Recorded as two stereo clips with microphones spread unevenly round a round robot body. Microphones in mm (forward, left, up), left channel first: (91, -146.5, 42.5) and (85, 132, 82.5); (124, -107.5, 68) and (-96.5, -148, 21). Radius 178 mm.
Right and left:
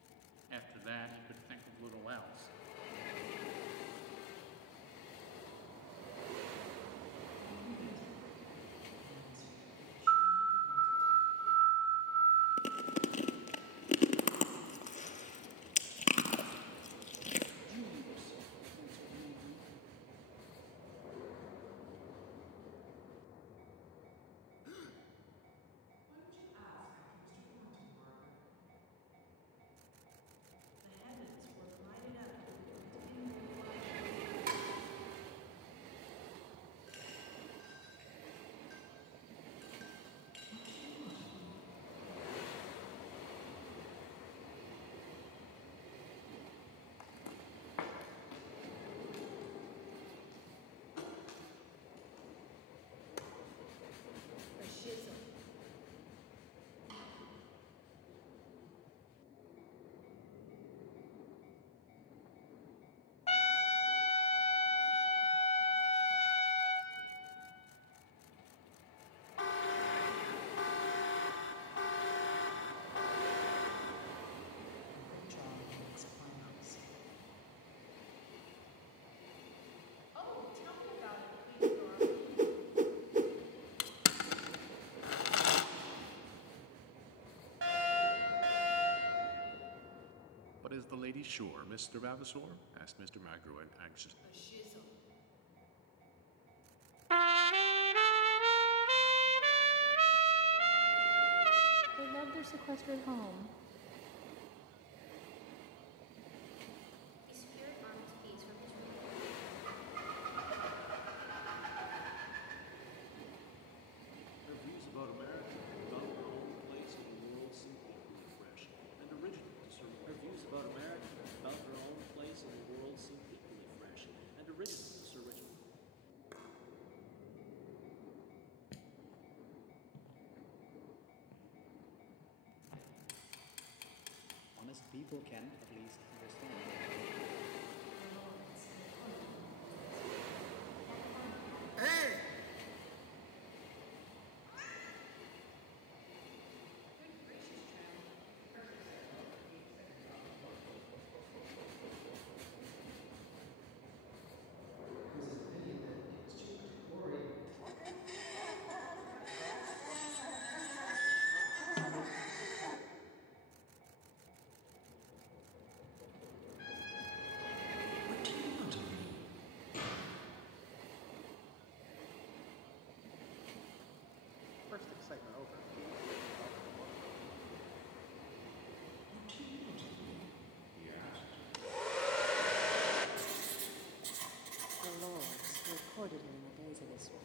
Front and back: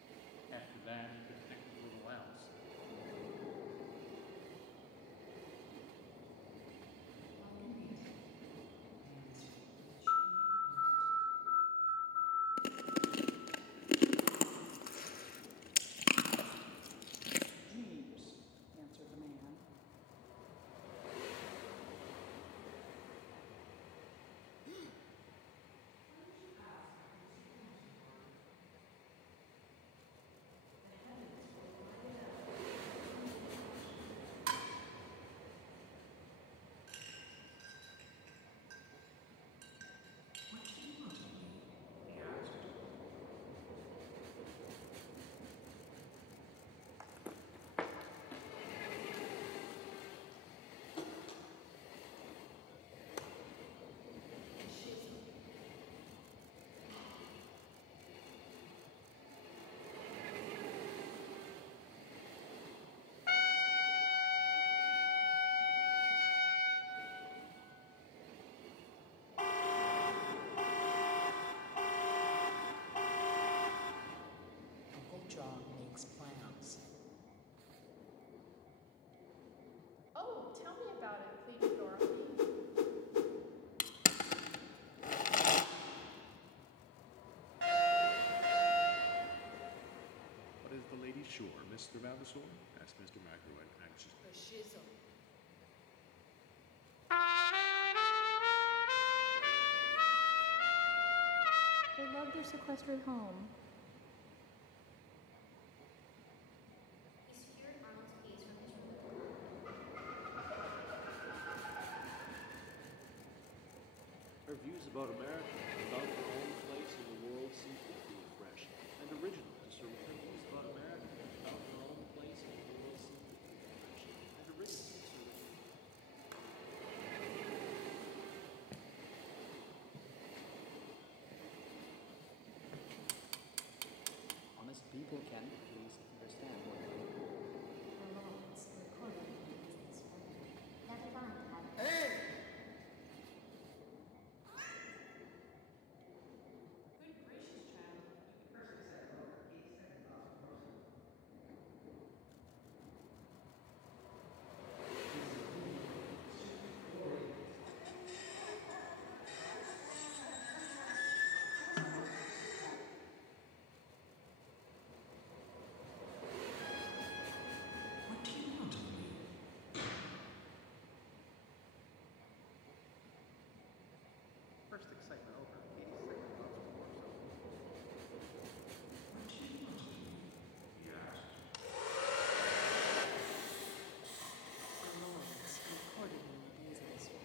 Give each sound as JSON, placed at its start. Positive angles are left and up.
{"t": 0.5, "sound": "a man speaking", "azimuth_deg": 95, "distance_m": 1.6}
{"t": 7.4, "sound": "a woman speaking", "azimuth_deg": 30, "distance_m": 8.5}
{"t": 10.1, "sound": "a siren", "azimuth_deg": 65, "distance_m": 4.0}
{"t": 12.6, "sound": "chewing", "azimuth_deg": -40, "distance_m": 1.1}
{"t": 17.7, "sound": "a woman speaking", "azimuth_deg": 120, "distance_m": 1.2}
{"t": 24.6, "sound": "a gasp", "azimuth_deg": -45, "distance_m": 2.0}
{"t": 26.1, "sound": "a woman speaking", "azimuth_deg": 80, "distance_m": 10.0}
{"t": 30.8, "sound": "a woman speaking", "azimuth_deg": 135, "distance_m": 4.0}
{"t": 34.5, "sound": "dishes clattering", "azimuth_deg": 160, "distance_m": 1.4}
{"t": 36.9, "sound": "a clink", "azimuth_deg": 180, "distance_m": 3.0}
{"t": 40.5, "sound": "a man speaking", "azimuth_deg": -170, "distance_m": 6.0}
{"t": 47.0, "sound": "footsteps", "azimuth_deg": -90, "distance_m": 2.5}
{"t": 53.2, "sound": "chopping", "azimuth_deg": -35, "distance_m": 2.0}
{"t": 54.6, "sound": "a woman speaking", "azimuth_deg": 10, "distance_m": 3.0}
{"t": 56.9, "sound": "a snare drum", "azimuth_deg": 125, "distance_m": 6.5}
{"t": 63.3, "sound": "a trumpet", "azimuth_deg": -35, "distance_m": 1.2}
{"t": 69.4, "sound": "a buzzer", "azimuth_deg": -50, "distance_m": 1.7}
{"t": 74.9, "sound": "a woman speaking", "azimuth_deg": -80, "distance_m": 3.5}
{"t": 80.2, "sound": "a woman speaking", "azimuth_deg": -95, "distance_m": 4.5}
{"t": 81.6, "sound": "a whoosh", "azimuth_deg": 25, "distance_m": 1.0}
{"t": 83.8, "sound": "crushing", "azimuth_deg": -40, "distance_m": 0.9}
{"t": 87.6, "sound": "a fire alarm", "azimuth_deg": 145, "distance_m": 7.0}
{"t": 90.6, "sound": "a man speaking", "azimuth_deg": 65, "distance_m": 0.8}
{"t": 94.2, "sound": "a woman speaking", "azimuth_deg": -70, "distance_m": 3.5}
{"t": 97.1, "sound": "a trumpet", "azimuth_deg": 25, "distance_m": 0.6}
{"t": 102.0, "sound": "a woman speaking", "azimuth_deg": 175, "distance_m": 1.0}
{"t": 107.3, "sound": "a woman speaking", "azimuth_deg": 50, "distance_m": 3.5}
{"t": 109.7, "sound": "a squeak", "azimuth_deg": 105, "distance_m": 2.0}
{"t": 114.5, "sound": "a man speaking", "azimuth_deg": -90, "distance_m": 1.6}
{"t": 120.1, "sound": "a man speaking", "azimuth_deg": 50, "distance_m": 1.8}
{"t": 124.7, "sound": "dripping", "azimuth_deg": 85, "distance_m": 8.0}
{"t": 126.3, "sound": "chopping", "azimuth_deg": 175, "distance_m": 2.0}
{"t": 128.7, "sound": "footsteps", "azimuth_deg": -50, "distance_m": 0.7}
{"t": 133.1, "sound": "ticking", "azimuth_deg": -155, "distance_m": 0.9}
{"t": 134.6, "sound": "a man speaking", "azimuth_deg": -65, "distance_m": 1.4}
{"t": 138.0, "sound": "a woman speaking", "azimuth_deg": -95, "distance_m": 6.5}
{"t": 141.8, "sound": "a shout", "azimuth_deg": 80, "distance_m": 1.0}
{"t": 144.5, "sound": "a cat meowing", "azimuth_deg": -100, "distance_m": 3.5}
{"t": 147.0, "sound": "a woman speaking", "azimuth_deg": 30, "distance_m": 5.5}
{"t": 148.5, "sound": "a man speaking", "azimuth_deg": 35, "distance_m": 10.0}
{"t": 155.1, "sound": "a man speaking", "azimuth_deg": 120, "distance_m": 9.5}
{"t": 157.5, "sound": "a squeak", "azimuth_deg": 0, "distance_m": 2.0}
{"t": 161.8, "sound": "a snare drum", "azimuth_deg": -20, "distance_m": 0.9}
{"t": 166.6, "sound": "a trumpet", "azimuth_deg": -60, "distance_m": 5.5}
{"t": 168.1, "sound": "a man speaking", "azimuth_deg": 45, "distance_m": 3.5}
{"t": 169.7, "sound": "a gunshot", "azimuth_deg": -25, "distance_m": 6.0}
{"t": 174.7, "sound": "a man speaking", "azimuth_deg": 10, "distance_m": 1.4}
{"t": 179.1, "sound": "a man speaking", "azimuth_deg": 25, "distance_m": 8.0}
{"t": 181.5, "sound": "a hair dryer", "azimuth_deg": -5, "distance_m": 2.0}
{"t": 183.2, "sound": "writing", "azimuth_deg": 105, "distance_m": 2.5}
{"t": 184.8, "sound": "a woman speaking", "azimuth_deg": 15, "distance_m": 1.6}